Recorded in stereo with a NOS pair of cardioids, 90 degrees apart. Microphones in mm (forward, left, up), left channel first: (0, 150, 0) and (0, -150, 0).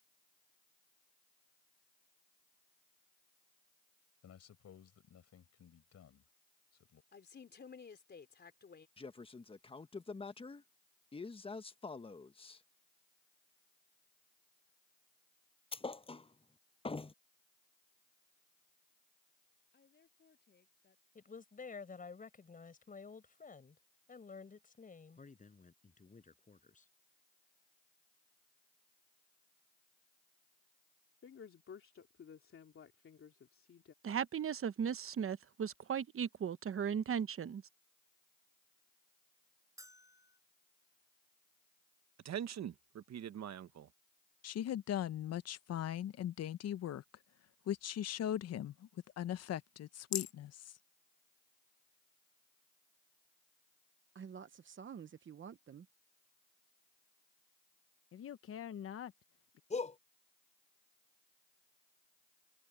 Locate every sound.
4.2 s a man speaking: 60° left
7.1 s a woman speaking: 35° left
9.0 s a man speaking: 20° left
15.7 s a thud: 20° left
19.7 s a woman speaking: 35° left
21.1 s a woman speaking: 30° left
25.2 s a man speaking: 25° left
31.2 s a woman speaking: 45° left
34.0 s a woman speaking: 45° right
39.8 s a bell: 10° right
42.2 s a man speaking: 65° right
44.4 s a woman speaking: 55° left
50.1 s a rattle: 70° left
54.1 s a woman speaking: 45° right
58.1 s a man speaking: 50° left
59.7 s a shout: 25° left